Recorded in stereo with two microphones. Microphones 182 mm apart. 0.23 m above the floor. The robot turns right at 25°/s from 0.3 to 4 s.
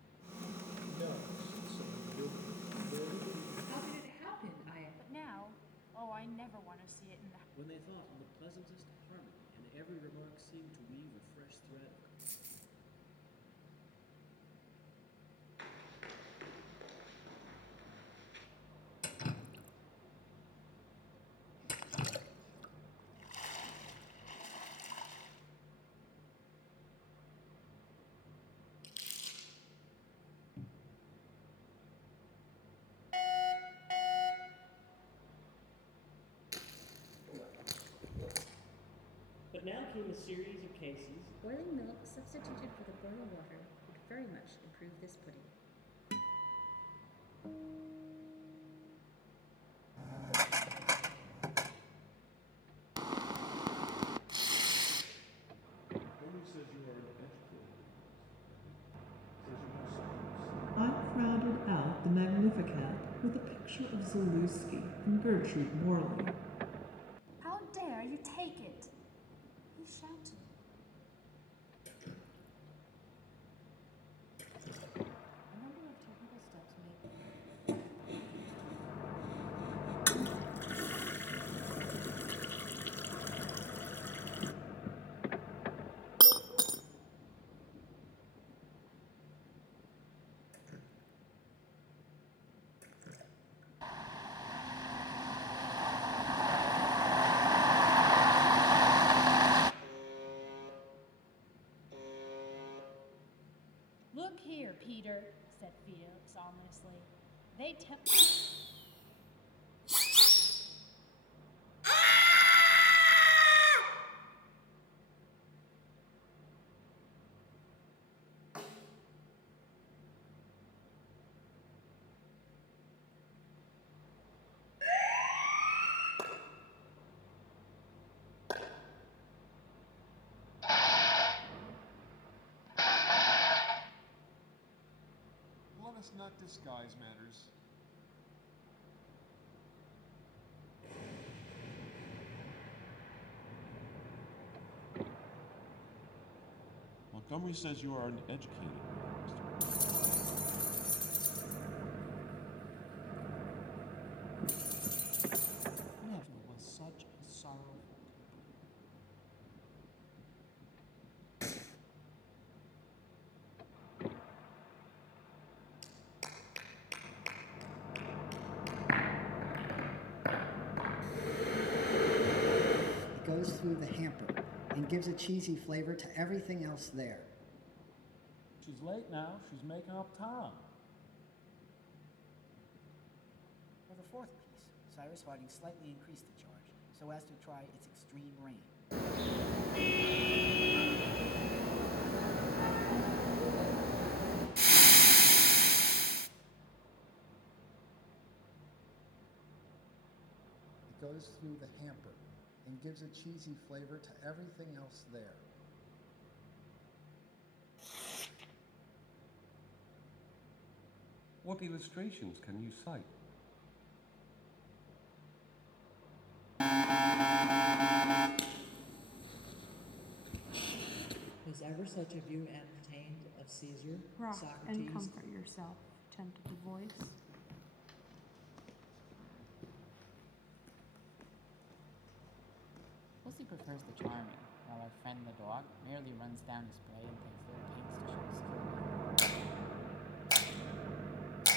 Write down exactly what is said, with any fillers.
How did it happen? I... But now, oh, I never want to see it in the... When they thought on the pleasantest harmony, and every remark seemed to weave a fresh thread of... But now came a series of cases. Boiling milk substituted for the boiled water would very much improve this pudding. Amy says you are educated. Says you have songs. I crowded out the Magnificat with a picture of Zaluski and Gertrude Morley. How dare you take it? He shouted. A number of technical steps made. Look here, Peter, said Felix ominously. They tell... Let us not disguise matters. Montgomery says you are an educated man, Never was such a sorrowful goes through the hamper and gives a cheesy flavor to everything else there. She's late now. She's making up Tom. For the fourth piece, Cyrus Harding slightly increased the charge so as to try its extreme rain. It goes through the hamper and gives a cheesy flavor to everything else there. What illustrations can you cite? Was ever such a view entertained of Caesar, Rock Socrates? And comfort yourself, tempted the voice. Pussy prefers the charming, while our friend the dog merely runs down his play and takes little pains to show his skill.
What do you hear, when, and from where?
0.9 s a man speaking: 95° right, 6 m; by 3.6 s 30° right, 6 m
3.7 s a woman speaking: 50° right (ahead or behind), 4.5 m; by 4.9 s 60° right (ahead or behind), 4.5 m
5.0 s a woman speaking: 10° left (ahead or behind), 1.5 m
7.5 s a man speaking: 60° left (ahead or behind), 2.5 m
12.2 s a dropped coin: 75° right (ahead or behind), 0.9 m
15.6 s running footsteps: 85° right, 8 m; by 18.5 s 80° right, 4 m
19.0 s dripping: 45° left (ahead or behind), 0.7 m
23.0 s a splash: 45° left (ahead or behind), 2 m
28.8 s crumpling: 45° left (ahead or behind), 6 m
30.6 s a cupboard door: 40° left (ahead or behind), 1.1 m
33.1 s a fire alarm: 50° right (ahead or behind), 2.5 m
36.5 s chewing: 20° right (ahead or behind), 1.6 m
39.5 s a man speaking: 35° left (ahead or behind), 6.5 m
41.4 s a woman speaking: 70° left (ahead or behind), 3.5 m
46.1 s a guitar: 65° right (ahead or behind), 1.0 m
47.4 s a guitar: 10° right (ahead or behind), 2.5 m
50.0 s dishes clattering: 20° right (ahead or behind), 0.8 m
53.0 s a pop: 25° right (ahead or behind), 0.5 m
54.3 s tearing paper: 25° right (ahead or behind), 1.8 m
56.0 s a man speaking: 70° left (ahead or behind), 4 m
60.8 s a woman speaking: 50° right (ahead or behind), 2.5 m
67.4 s a woman speaking: 15° right (ahead or behind), 1.8 m
71.8 s dripping: 45° left (ahead or behind), 3.5 m
75.5 s a woman speaking: 45° right (ahead or behind), 1.9 m
77.0 s cutlery clinking: 70° right (ahead or behind), 3.5 m
80.1 s a toilet flushing: 15° left (ahead or behind), 0.5 m
86.2 s breaking glass: 20° right (ahead or behind), 0.6 m
90.5 s dripping: 65° right (ahead or behind), 2.5 m
93.8 s a bird: 20° right (ahead or behind), 0.5 m
99.8 s a buzzer: 75° right (ahead or behind), 4 m
104.1 s a woman speaking: 35° left (ahead or behind), 1.2 m
108.1 s a siren: 45° right (ahead or behind), 3.5 m; by 110.6 s 10° left (ahead or behind), 3 m
111.8 s a scream: 70° left (ahead or behind), 2.5 m
118.5 s a snare drum: 5° right (ahead or behind), 5 m
124.8 s a siren: 40° right (ahead or behind), 9 m; by 126.1 s 35° right (ahead or behind), 9.5 m
126.2 s chopping: 35° right (ahead or behind), 8 m
130.6 s dishes clattering: 20° left (ahead or behind), 0.7 m
135.8 s a man speaking: 25° right (ahead or behind), 1.4 m
140.8 s an explosion: 45° left (ahead or behind), 9 m
147.1 s a man speaking: 35° left (ahead or behind), 1.2 m
149.6 s keys jangling: 25° left (ahead or behind), 4.5 m
156.0 s a woman speaking: 40° left (ahead or behind), 1.6 m
159.8 s knocking: 65° left (ahead or behind), 6 m
161.4 s a gunshot: 15° left (ahead or behind), 0.6 m
165.8 s a clap: 40° right (ahead or behind), 5 m
168.9 s typing on a keyboard: 60° right (ahead or behind), 7.5 m
171.0 s breathing: 65° left (ahead or behind), 3.5 m
173.2 s a man speaking: 45° right (ahead or behind), 1.4 m
178.6 s a man speaking: 30° left (ahead or behind), 1.2 m
183.9 s a man speaking: centre (ahead or behind), 1.4 m
188.9 s a car horn: 60° right (ahead or behind), 5.5 m
194.6 s frying: 55° right (ahead or behind), 0.6 m
200.9 s a man speaking: 25° right (ahead or behind), 1.1 m
207.8 s tearing paper: centre (ahead or behind), 0.9 m
211.4 s a man speaking: 10° left (ahead or behind), 1.1 m
216.6 s an alarm: 5° right (ahead or behind), 2.5 m
218.4 s writing: 30° left (ahead or behind), 2.5 m
221.4 s a woman speaking: 50° left (ahead or behind), 4.5 m
224.2 s a woman speaking: 10° left (ahead or behind), 1.4 m
226.4 s footsteps: 35° right (ahead or behind), 1.0 m; by 234.2 s 15° left (ahead or behind), 5 m
233.2 s a man speaking: 30° right (ahead or behind), 1.2 m
239.2 s a finger snap: 20° left (ahead or behind), 1.0 m